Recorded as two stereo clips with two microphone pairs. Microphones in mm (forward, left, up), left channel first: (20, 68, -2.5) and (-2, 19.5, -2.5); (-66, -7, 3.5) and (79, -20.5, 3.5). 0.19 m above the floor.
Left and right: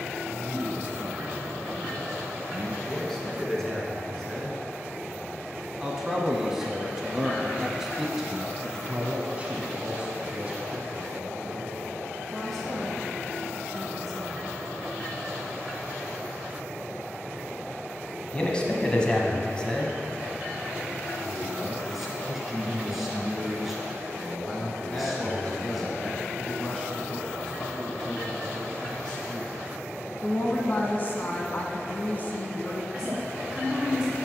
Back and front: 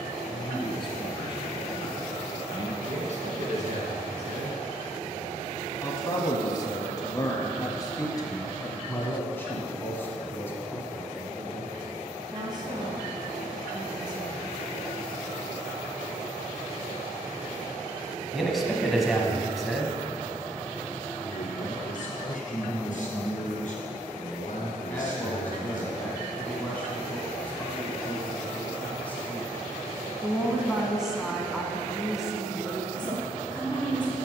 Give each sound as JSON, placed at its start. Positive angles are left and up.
{"t": 0.3, "sound": "a man speaking", "azimuth_deg": -150, "distance_m": 1.3}
{"t": 2.9, "sound": "a man speaking", "azimuth_deg": -10, "distance_m": 1.8}
{"t": 5.8, "sound": "a man speaking", "azimuth_deg": 170, "distance_m": 1.2}
{"t": 8.9, "sound": "a man speaking", "azimuth_deg": -130, "distance_m": 1.2}
{"t": 12.3, "sound": "a woman speaking", "azimuth_deg": -25, "distance_m": 1.5}
{"t": 18.3, "sound": "a man speaking", "azimuth_deg": 85, "distance_m": 1.1}
{"t": 21.2, "sound": "a man speaking", "azimuth_deg": 160, "distance_m": 2.0}
{"t": 24.9, "sound": "a man speaking", "azimuth_deg": 110, "distance_m": 1.2}
{"t": 30.2, "sound": "a woman speaking", "azimuth_deg": 80, "distance_m": 1.2}
{"t": 33.0, "sound": "a woman speaking", "azimuth_deg": 165, "distance_m": 1.7}